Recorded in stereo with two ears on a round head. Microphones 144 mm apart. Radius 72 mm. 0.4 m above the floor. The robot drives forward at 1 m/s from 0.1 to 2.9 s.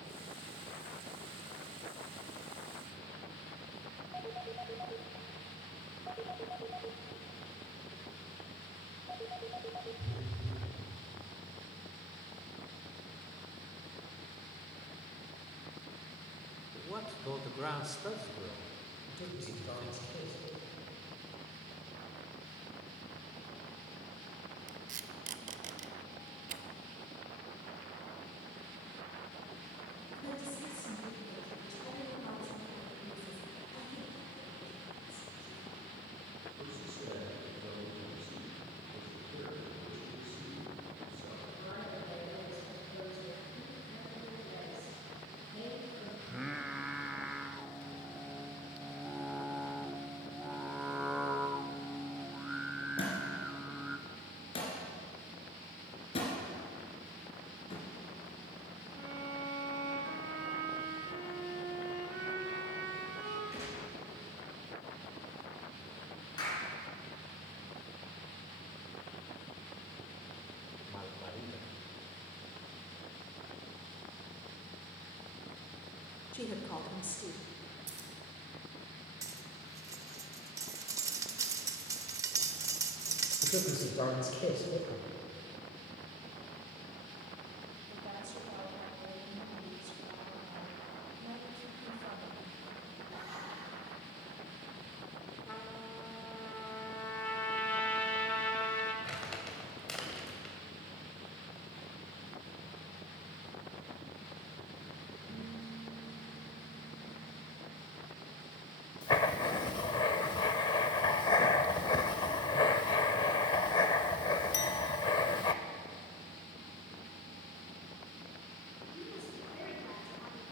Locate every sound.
4.1 s a phone ringing: 5° right (ahead or behind), 0.8 m
10.0 s a phone buzzing: 80° right, 4 m
16.7 s a man speaking: centre (ahead or behind), 1.1 m
19.1 s a man speaking: 40° left (ahead or behind), 2 m
24.7 s tape being pulled: 50° right (ahead or behind), 0.5 m
30.1 s a woman speaking: 25° left (ahead or behind), 6 m
36.6 s a man speaking: 40° right (ahead or behind), 6.5 m
41.4 s a woman speaking: 40° left (ahead or behind), 6.5 m
46.2 s singing: 5° right (ahead or behind), 0.5 m
53.0 s a thud: 35° left (ahead or behind), 3.5 m
58.9 s a violin: 65° right (ahead or behind), 3 m
63.5 s a gunshot: 20° right (ahead or behind), 6.5 m
66.4 s a clap: 25° left (ahead or behind), 3.5 m
70.8 s a man speaking: 10° left (ahead or behind), 1.4 m
76.3 s a woman speaking: 10° left (ahead or behind), 1.1 m
77.9 s scissors: 45° right (ahead or behind), 2.0 m
79.2 s cutlery clinking: 20° right (ahead or behind), 0.6 m
83.4 s a man speaking: 30° left (ahead or behind), 1.4 m
87.9 s a woman speaking: 50° right (ahead or behind), 2 m
93.1 s laughter: 25° right (ahead or behind), 2.5 m
95.5 s a trumpet: 10° left (ahead or behind), 1.1 m
99.0 s crumpling: 5° left (ahead or behind), 2 m
105.3 s a guitar: 40° right (ahead or behind), 5 m
109.0 s writing: 25° left (ahead or behind), 0.5 m
114.5 s a clink: 25° left (ahead or behind), 1.5 m
118.9 s a woman speaking: 5° left (ahead or behind), 4 m